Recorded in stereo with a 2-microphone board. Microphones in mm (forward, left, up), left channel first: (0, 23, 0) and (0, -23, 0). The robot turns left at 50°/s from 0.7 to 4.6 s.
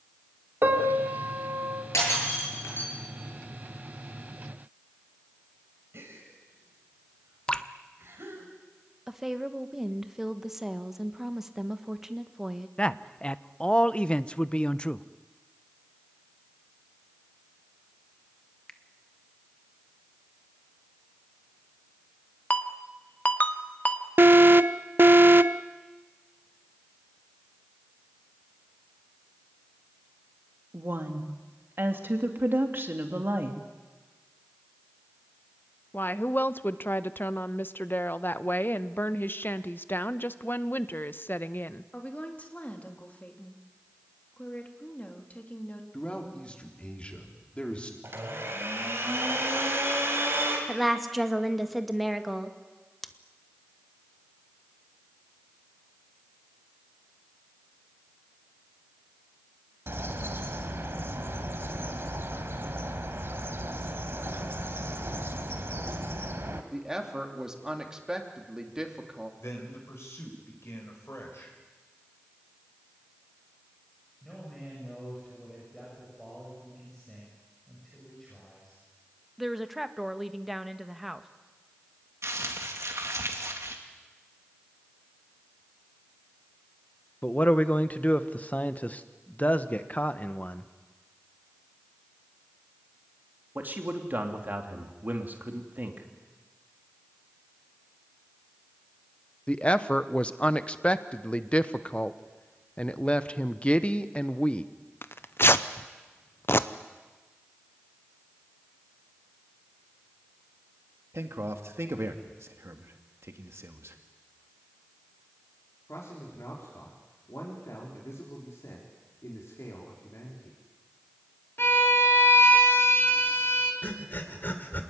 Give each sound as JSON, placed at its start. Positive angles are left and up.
{"t": 0.6, "sound": "a piano", "azimuth_deg": -50, "distance_m": 3.0}
{"t": 1.9, "sound": "breaking glass", "side_deg": 80, "distance_m": 10.0}
{"t": 5.9, "sound": "a gasp", "side_deg": -60, "distance_m": 5.5}
{"t": 7.5, "sound": "dripping", "side_deg": 20, "distance_m": 0.9}
{"t": 9.1, "sound": "a woman speaking", "side_deg": -10, "distance_m": 1.3}
{"t": 12.8, "sound": "a man speaking", "side_deg": 25, "distance_m": 0.7}
{"t": 18.7, "sound": "a finger snap", "side_deg": 15, "distance_m": 1.1}
{"t": 22.5, "sound": "a ringtone", "side_deg": 30, "distance_m": 1.3}
{"t": 24.2, "sound": "an alarm", "side_deg": -50, "distance_m": 0.5}
{"t": 30.7, "sound": "a woman speaking", "side_deg": -50, "distance_m": 2.5}
{"t": 35.9, "sound": "a woman speaking", "side_deg": 45, "distance_m": 0.9}
{"t": 41.9, "sound": "a woman speaking", "side_deg": 30, "distance_m": 2.5}
{"t": 45.9, "sound": "a man speaking", "side_deg": 25, "distance_m": 4.0}
{"t": 48.0, "sound": "a blender", "side_deg": -60, "distance_m": 4.0}
{"t": 50.7, "sound": "a woman speaking", "side_deg": 0, "distance_m": 1.7}
{"t": 53.0, "sound": "scissors", "side_deg": 5, "distance_m": 1.0}
{"t": 59.9, "sound": "a bird", "side_deg": -60, "distance_m": 2.0}
{"t": 66.7, "sound": "a woman speaking", "side_deg": -15, "distance_m": 2.5}
{"t": 69.4, "sound": "a man speaking", "side_deg": 70, "distance_m": 5.5}
{"t": 74.2, "sound": "a man speaking", "side_deg": 10, "distance_m": 7.5}
{"t": 79.4, "sound": "a woman speaking", "side_deg": -5, "distance_m": 1.2}
{"t": 82.2, "sound": "crumpling", "side_deg": -80, "distance_m": 2.5}
{"t": 87.2, "sound": "a man speaking", "side_deg": 35, "distance_m": 1.2}
{"t": 93.5, "sound": "a man speaking", "side_deg": -40, "distance_m": 3.0}
{"t": 99.5, "sound": "a woman speaking", "side_deg": 25, "distance_m": 1.1}
{"t": 105.0, "sound": "tearing paper", "side_deg": 55, "distance_m": 0.8}
{"t": 111.1, "sound": "a man speaking", "side_deg": -70, "distance_m": 2.0}
{"t": 115.9, "sound": "a man speaking", "side_deg": 80, "distance_m": 4.0}
{"t": 121.6, "sound": "a violin", "side_deg": 55, "distance_m": 2.5}
{"t": 123.8, "sound": "breathing", "side_deg": 45, "distance_m": 2.0}